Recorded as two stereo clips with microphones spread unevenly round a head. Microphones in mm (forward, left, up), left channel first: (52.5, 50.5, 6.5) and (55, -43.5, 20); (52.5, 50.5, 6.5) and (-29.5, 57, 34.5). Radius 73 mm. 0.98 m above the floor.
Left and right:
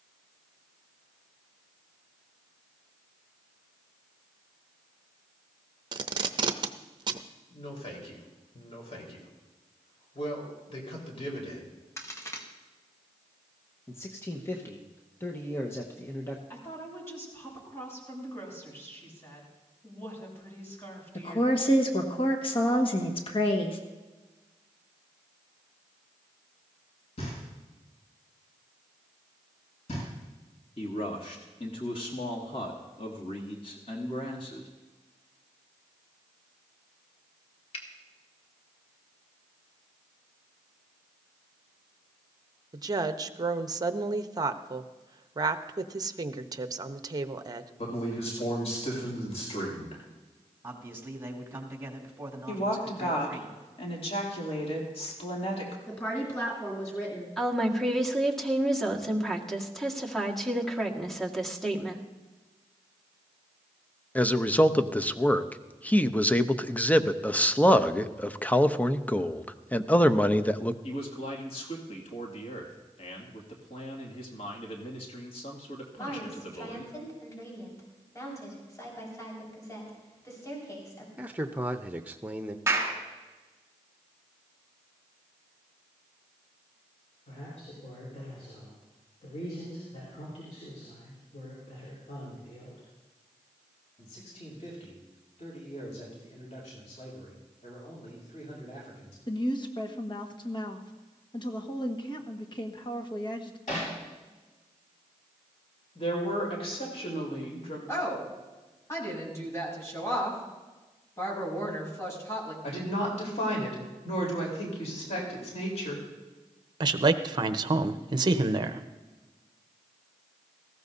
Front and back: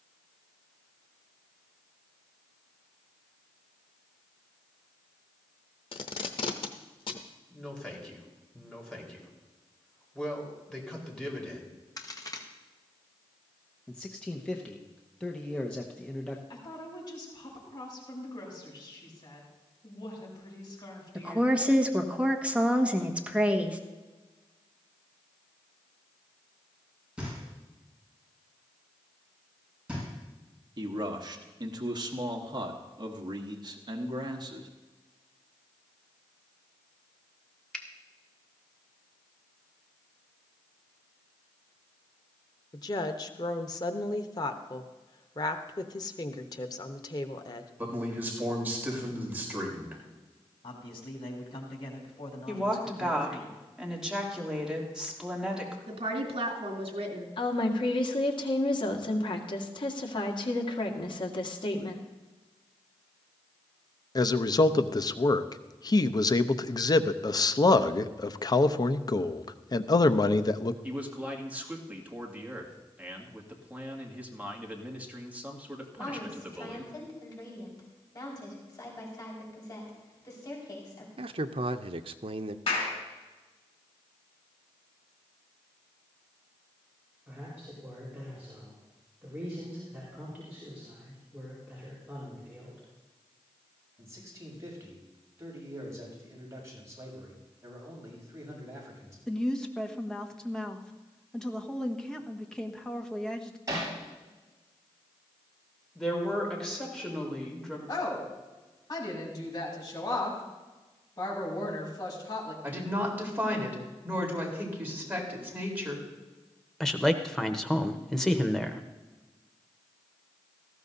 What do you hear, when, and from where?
5.9 s tape being pulled: 45° right, 0.7 m
7.5 s a man speaking: 75° left, 4.5 m
12.0 s a crack: 35° left, 1.8 m
13.9 s a man speaking: 50° left, 1.1 m
16.5 s a woman speaking: 30° left, 7.5 m
21.1 s a woman speaking: 95° left, 1.6 m
27.2 s knocking: 100° left, 7.5 m
30.8 s a man speaking: 140° left, 1.4 m
37.7 s a finger snap: 80° left, 1.9 m
42.7 s a woman speaking: 35° right, 0.9 m
47.8 s a man speaking: 105° left, 5 m
50.6 s a man speaking: 20° right, 3 m
52.5 s a woman speaking: 90° left, 3 m
55.9 s a woman speaking: 165° left, 3 m
57.4 s a woman speaking: 5° left, 1.9 m
64.2 s a man speaking: 20° left, 0.8 m
70.8 s a man speaking: 95° left, 2 m
76.0 s a woman speaking: 40° left, 5 m
81.2 s a man speaking: 170° right, 0.6 m
82.7 s a clap: 25° right, 4.5 m
87.3 s a man speaking: 100° left, 4.5 m
94.0 s a man speaking: 120° left, 7 m
99.3 s a woman speaking: 70° left, 1.6 m
103.7 s hammering: 130° left, 7 m
106.0 s a woman speaking: 75° left, 5 m
107.9 s a woman speaking: 35° left, 6 m
112.6 s a woman speaking: 105° left, 4 m
116.8 s a man speaking: 65° right, 0.8 m